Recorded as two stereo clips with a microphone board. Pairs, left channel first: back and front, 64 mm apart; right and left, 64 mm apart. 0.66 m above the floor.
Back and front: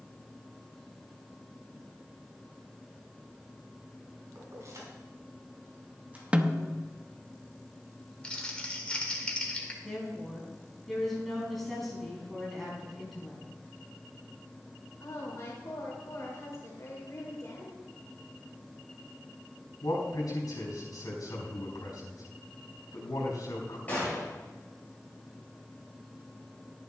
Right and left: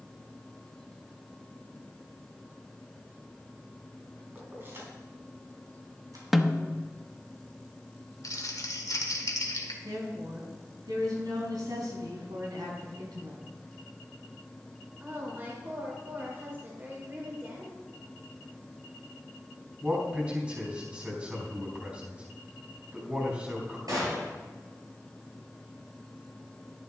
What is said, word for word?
Therefore, there is no necessity for an act of intellect. Oh, my poor, poor husband, are you really dead? What pity 'tis, said some who were present, that one of so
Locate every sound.
4.3 s keys jangling: 30° left, 3.5 m; by 6.2 s 70° left, 3 m
6.3 s a snare drum: straight ahead, 0.6 m
8.2 s crumpling: 105° right, 1.7 m
9.8 s a woman speaking: 90° left, 5 m
15.0 s a woman speaking: 145° left, 2 m
19.8 s a man speaking: 160° left, 4.5 m
23.9 s a gunshot: 115° left, 5.5 m